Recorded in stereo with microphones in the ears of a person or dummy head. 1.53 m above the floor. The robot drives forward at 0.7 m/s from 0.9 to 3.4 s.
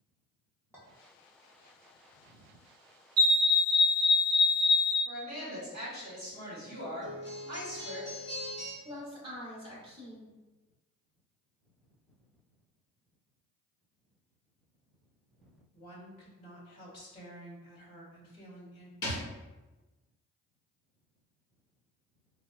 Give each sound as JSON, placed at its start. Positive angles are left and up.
{"t": 0.7, "sound": "a clink", "side_deg": -10, "distance_m": 0.8}
{"t": 3.2, "sound": "a fire alarm", "side_deg": -30, "distance_m": 0.7}
{"t": 5.0, "sound": "a woman speaking", "side_deg": -35, "distance_m": 1.5}
{"t": 7.0, "sound": "a guitar", "side_deg": 30, "distance_m": 1.2}
{"t": 8.8, "sound": "a woman speaking", "side_deg": -25, "distance_m": 0.8}
{"t": 15.7, "sound": "a woman speaking", "side_deg": 35, "distance_m": 1.0}
{"t": 19.0, "sound": "a thud", "side_deg": 30, "distance_m": 1.3}